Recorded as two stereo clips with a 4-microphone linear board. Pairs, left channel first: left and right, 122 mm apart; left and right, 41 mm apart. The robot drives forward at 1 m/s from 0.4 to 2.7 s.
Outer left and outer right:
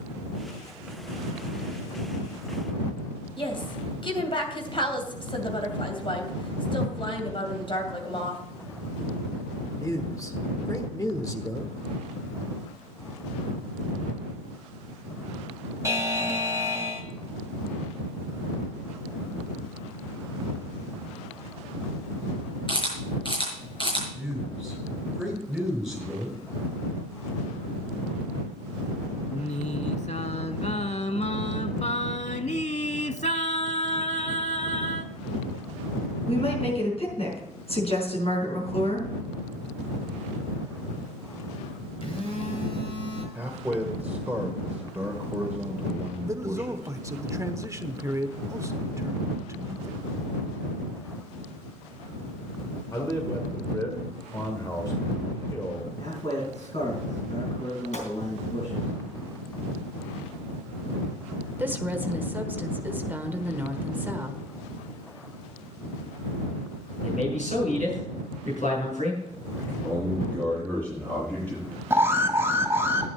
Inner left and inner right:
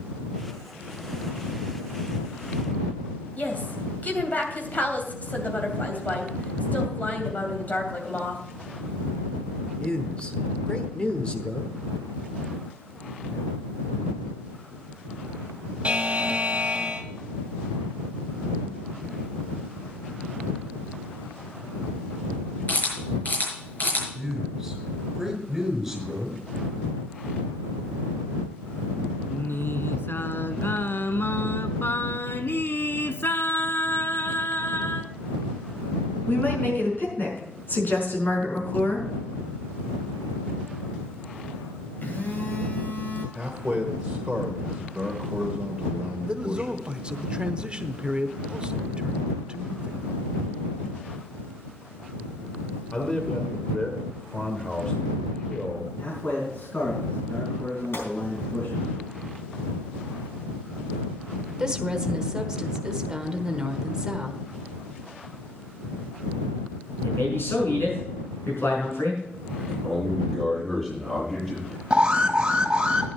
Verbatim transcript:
Yes, give him back his palace, said the butterfly's wife, still flying about in the dark like a moth. News. Great news, you wrote. News. Great news, you wrote. We might make it a picnic, suggested Margaret McClure. Halfway at the start, dark horizontal line. Then the zoophytes of the transition period also return to moving. I live at the Britt farmhouse in the hill. Halfway at the start, dark horizontal line of bushes. This resinous substance is found in the north and south. It may be so, Edith, replied Humphrey. Only regard her as an object of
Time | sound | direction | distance
3.4 | a woman speaking | 45° left (ahead or behind) | 2.5 m
9.8 | a man speaking | 25° left (ahead or behind) | 1.2 m
15.8 | a buzzer | 25° right (ahead or behind) | 1.8 m
22.7 | a camera shutter | 45° left (ahead or behind) | 7 m
24.1 | a man speaking | 5° right (ahead or behind) | 5 m
29.3 | singing | 70° left (ahead or behind) | 0.6 m
36.3 | a woman speaking | 55° left (ahead or behind) | 5 m
42.0 | a phone buzzing | 50° left (ahead or behind) | 2.5 m
43.4 | a man speaking | 15° right (ahead or behind) | 1.5 m
46.2 | a man speaking | 25° right (ahead or behind) | 0.9 m
52.9 | a man speaking | 30° left (ahead or behind) | 1.7 m
56.0 | a man speaking | 55° left (ahead or behind) | 3.5 m
57.9 | a gunshot | 75° left (ahead or behind) | 4 m
61.6 | a woman speaking | 15° right (ahead or behind) | 1.3 m
67.0 | a man speaking | 75° left (ahead or behind) | 6 m
69.6 | a man speaking | 10° left (ahead or behind) | 7.5 m
71.9 | an alarm | 20° right (ahead or behind) | 1.6 m